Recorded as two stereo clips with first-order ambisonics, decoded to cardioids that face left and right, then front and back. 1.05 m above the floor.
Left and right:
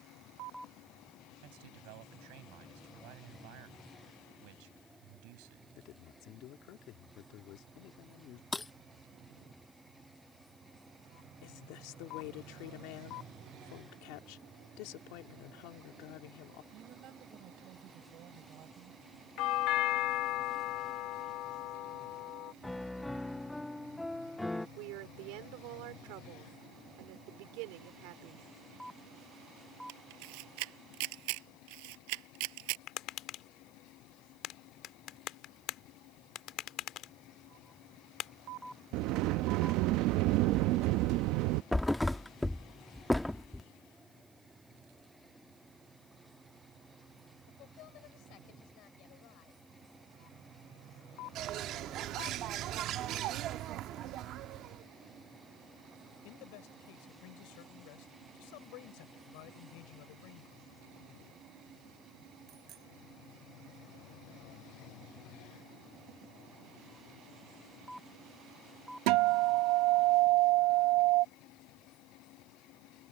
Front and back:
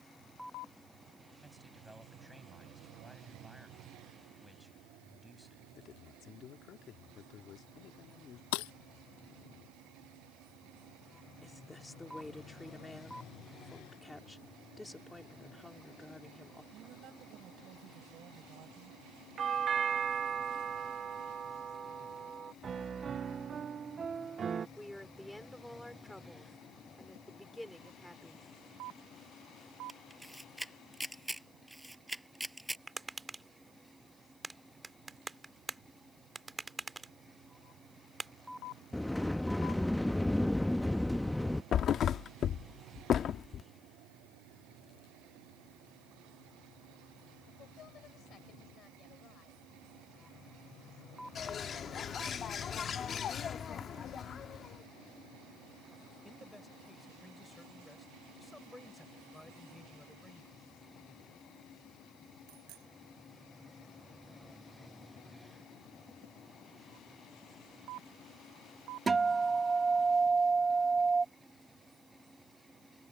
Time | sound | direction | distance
1.4 | a man speaking | 95° right | ?
5.8 | a man speaking | 55° left | ?
8.5 | breaking glass | 10° left | ?
11.4 | a woman speaking | 85° left | ?
16.7 | a woman speaking | 135° right | ?
19.4 | a doorbell | 120° left | ?
22.6 | a piano | 165° left | ?
24.8 | a woman speaking | 85° right | ?
29.9 | a camera shutter | 90° right | ?
32.9 | tapping | 100° left | ?
38.9 | a sliding door | 85° right | ?
41.7 | a thud | 5° left | ?
47.5 | a woman speaking | 55° left | ?
51.4 | a bird | 60° right | ?
56.2 | a man speaking | 85° left | ?
62.5 | a bicycle bell | 145° right | ?
69.1 | a guitar | 105° right | ?